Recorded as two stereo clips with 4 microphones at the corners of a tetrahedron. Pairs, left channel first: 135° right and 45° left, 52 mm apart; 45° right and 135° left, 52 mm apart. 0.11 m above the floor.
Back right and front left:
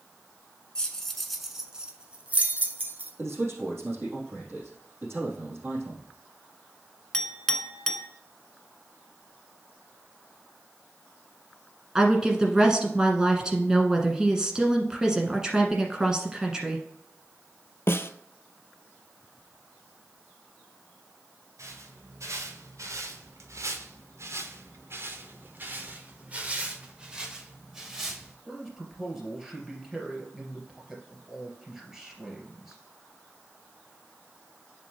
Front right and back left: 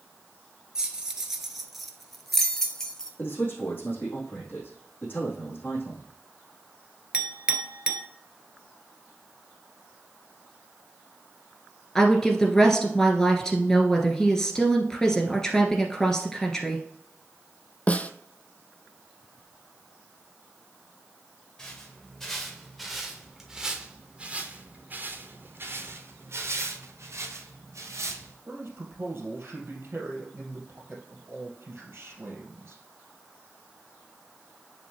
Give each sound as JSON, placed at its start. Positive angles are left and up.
{"t": 0.8, "sound": "keys jangling", "azimuth_deg": 175, "distance_m": 0.9}
{"t": 3.2, "sound": "a man speaking", "azimuth_deg": -5, "distance_m": 3.5}
{"t": 7.1, "sound": "a clink", "azimuth_deg": 155, "distance_m": 0.8}
{"t": 11.9, "sound": "a woman speaking", "azimuth_deg": 5, "distance_m": 1.2}
{"t": 17.9, "sound": "a snare drum", "azimuth_deg": -105, "distance_m": 0.5}
{"t": 21.6, "sound": "footsteps", "azimuth_deg": 25, "distance_m": 2.5}
{"t": 28.4, "sound": "a man speaking", "azimuth_deg": 125, "distance_m": 2.5}